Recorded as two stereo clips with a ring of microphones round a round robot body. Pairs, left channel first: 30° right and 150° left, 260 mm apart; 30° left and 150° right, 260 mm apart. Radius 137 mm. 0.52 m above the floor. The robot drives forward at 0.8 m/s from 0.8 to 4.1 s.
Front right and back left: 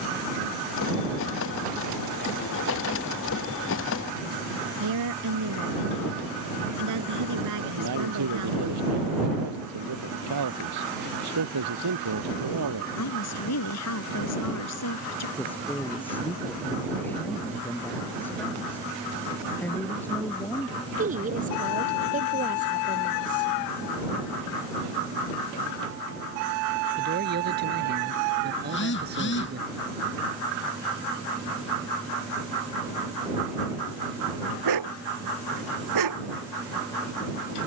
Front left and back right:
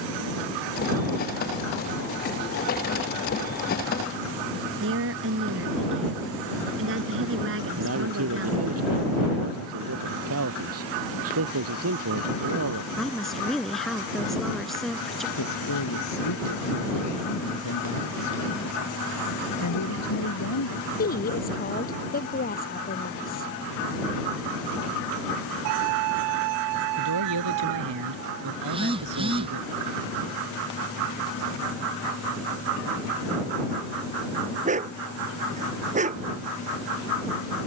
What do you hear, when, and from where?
4.8 s a woman speaking: 165° left
7.8 s a man speaking: 175° left
12.9 s a woman speaking: 60° right
15.4 s a woman speaking: 55° left
21.0 s a woman speaking: 90° left
27.0 s a man speaking: 155° right
28.6 s a phone buzzing: 80° right
34.6 s a dog barking: 145° left